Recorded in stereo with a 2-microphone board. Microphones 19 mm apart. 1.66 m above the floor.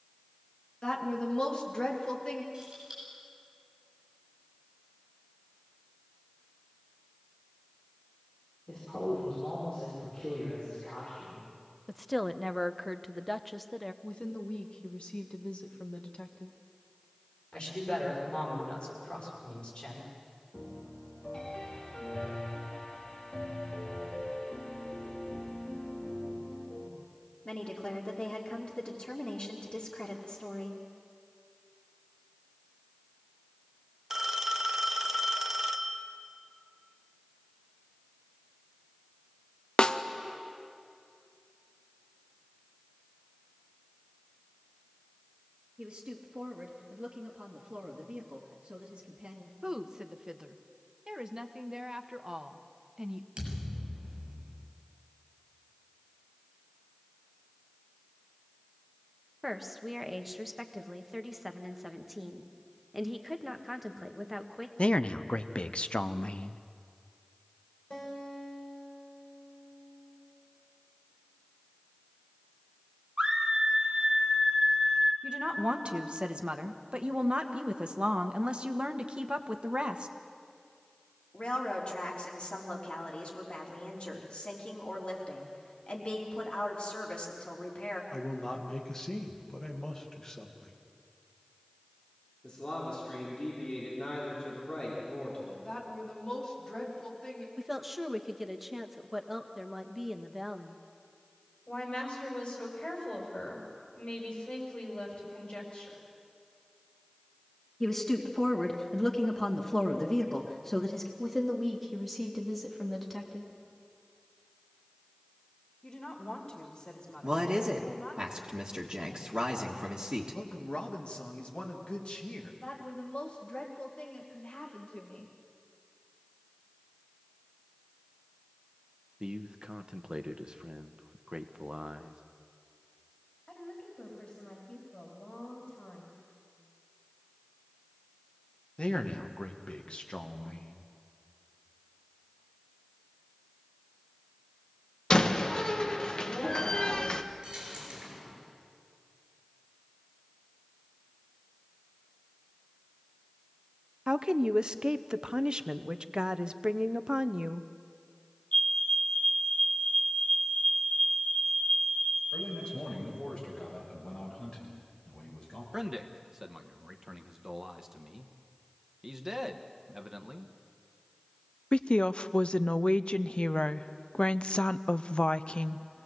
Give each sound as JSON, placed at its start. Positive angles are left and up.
{"t": 0.8, "sound": "a woman speaking", "side_deg": 55, "distance_m": 2.5}
{"t": 2.5, "sound": "keys jangling", "side_deg": -50, "distance_m": 10.0}
{"t": 8.7, "sound": "a man speaking", "side_deg": 45, "distance_m": 6.0}
{"t": 11.9, "sound": "a woman speaking", "side_deg": 0, "distance_m": 0.8}
{"t": 14.0, "sound": "a woman speaking", "side_deg": 85, "distance_m": 1.9}
{"t": 17.5, "sound": "a man speaking", "side_deg": 60, "distance_m": 7.0}
{"t": 20.5, "sound": "a piano", "side_deg": 45, "distance_m": 4.0}
{"t": 27.4, "sound": "a woman speaking", "side_deg": 65, "distance_m": 2.5}
{"t": 34.1, "sound": "a phone ringing", "side_deg": -20, "distance_m": 1.3}
{"t": 39.8, "sound": "a snare drum", "side_deg": 50, "distance_m": 0.7}
{"t": 45.8, "sound": "a woman speaking", "side_deg": -65, "distance_m": 2.5}
{"t": 49.6, "sound": "a woman speaking", "side_deg": -35, "distance_m": 1.2}
{"t": 53.4, "sound": "a thud", "side_deg": -55, "distance_m": 6.0}
{"t": 59.4, "sound": "a woman speaking", "side_deg": -5, "distance_m": 1.4}
{"t": 64.8, "sound": "a man speaking", "side_deg": 85, "distance_m": 0.7}
{"t": 67.9, "sound": "a guitar", "side_deg": 50, "distance_m": 6.0}
{"t": 73.2, "sound": "a scream", "side_deg": -50, "distance_m": 2.5}
{"t": 75.2, "sound": "a woman speaking", "side_deg": -70, "distance_m": 1.3}
{"t": 81.3, "sound": "a woman speaking", "side_deg": 70, "distance_m": 4.0}
{"t": 88.1, "sound": "a man speaking", "side_deg": 25, "distance_m": 2.0}
{"t": 92.4, "sound": "a man speaking", "side_deg": 50, "distance_m": 4.5}
{"t": 95.7, "sound": "a woman speaking", "side_deg": 30, "distance_m": 4.5}
{"t": 97.6, "sound": "a woman speaking", "side_deg": -5, "distance_m": 1.5}
{"t": 101.7, "sound": "a woman speaking", "side_deg": 65, "distance_m": 6.5}
{"t": 107.8, "sound": "a woman speaking", "side_deg": 15, "distance_m": 2.0}
{"t": 111.2, "sound": "a woman speaking", "side_deg": 0, "distance_m": 2.5}
{"t": 115.8, "sound": "a woman speaking", "side_deg": 55, "distance_m": 2.5}
{"t": 117.2, "sound": "a man speaking", "side_deg": -45, "distance_m": 1.6}
{"t": 120.3, "sound": "a man speaking", "side_deg": 70, "distance_m": 2.5}
{"t": 122.6, "sound": "a woman speaking", "side_deg": 80, "distance_m": 2.0}
{"t": 129.2, "sound": "a man speaking", "side_deg": -55, "distance_m": 1.1}
{"t": 133.5, "sound": "a woman speaking", "side_deg": 85, "distance_m": 3.5}
{"t": 138.8, "sound": "a man speaking", "side_deg": 85, "distance_m": 1.7}
{"t": 145.1, "sound": "a door slam", "side_deg": 45, "distance_m": 1.1}
{"t": 147.4, "sound": "a dropped coin", "side_deg": -45, "distance_m": 6.5}
{"t": 154.1, "sound": "a woman speaking", "side_deg": -50, "distance_m": 0.7}
{"t": 158.5, "sound": "a fire alarm", "side_deg": 85, "distance_m": 3.5}
{"t": 162.3, "sound": "a man speaking", "side_deg": 45, "distance_m": 6.0}
{"t": 165.7, "sound": "a man speaking", "side_deg": -25, "distance_m": 1.2}
{"t": 171.7, "sound": "a woman speaking", "side_deg": 75, "distance_m": 0.5}